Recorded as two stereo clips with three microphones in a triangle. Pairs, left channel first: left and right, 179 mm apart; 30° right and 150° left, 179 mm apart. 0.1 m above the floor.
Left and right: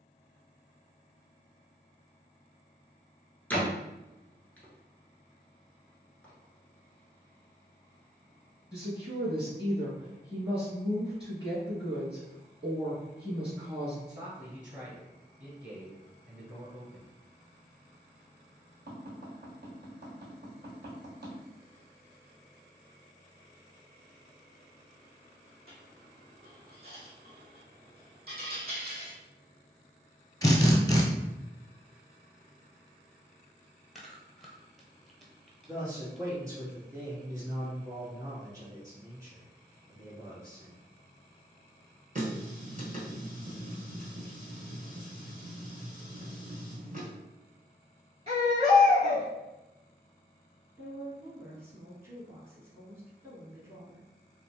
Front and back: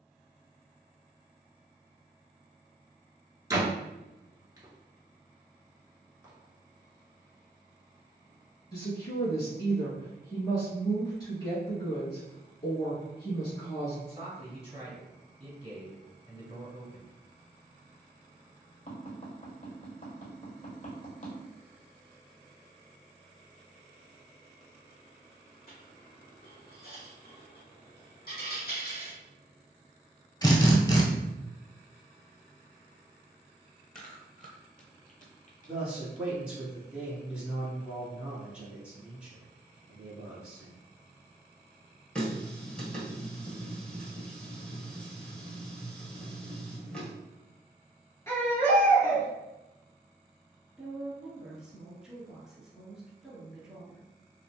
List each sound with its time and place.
3.5 s a door slam: 155° left, 0.9 m
8.7 s a woman speaking: 15° right, 1.6 m
14.1 s a man speaking: 165° right, 1.9 m
18.9 s tapping: 75° right, 1.4 m
25.7 s a dropped coin: 60° right, 1.4 m
30.4 s a drill: 25° left, 0.7 m
34.0 s chewing: straight ahead, 0.7 m
35.7 s a man speaking: 135° right, 1.4 m
42.1 s a running tap: 110° right, 1.3 m
48.3 s a baby crying: 95° right, 1.3 m
50.8 s a woman speaking: 135° right, 1.1 m